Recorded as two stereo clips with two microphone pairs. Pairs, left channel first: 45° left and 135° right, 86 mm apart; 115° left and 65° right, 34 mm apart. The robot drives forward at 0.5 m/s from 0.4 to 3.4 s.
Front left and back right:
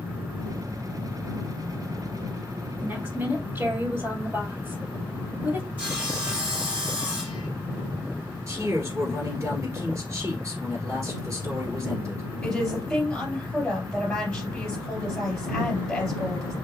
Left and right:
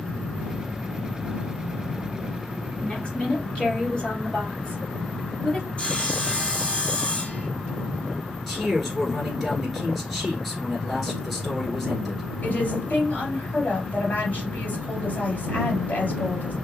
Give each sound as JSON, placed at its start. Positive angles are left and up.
{"t": 2.8, "sound": "a woman speaking", "azimuth_deg": 170, "distance_m": 2.5}
{"t": 5.8, "sound": "sawing", "azimuth_deg": 155, "distance_m": 2.0}
{"t": 8.5, "sound": "a man speaking", "azimuth_deg": -160, "distance_m": 1.8}
{"t": 12.4, "sound": "a woman speaking", "azimuth_deg": 125, "distance_m": 2.5}